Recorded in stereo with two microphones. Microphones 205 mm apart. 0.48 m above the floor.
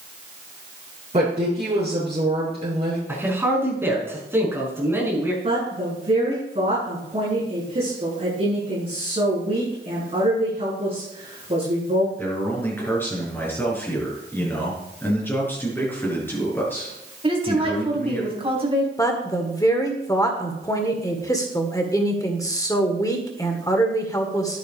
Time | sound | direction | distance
1.1 | a woman speaking | 30° right (ahead or behind) | 5.5 m
3.1 | a man speaking | 10° right (ahead or behind) | 5 m
5.4 | a woman speaking | 30° right (ahead or behind) | 7 m
12.2 | a man speaking | 10° left (ahead or behind) | 5.5 m
17.2 | a woman speaking | 25° right (ahead or behind) | 4 m
19.0 | a woman speaking | 15° left (ahead or behind) | 1.8 m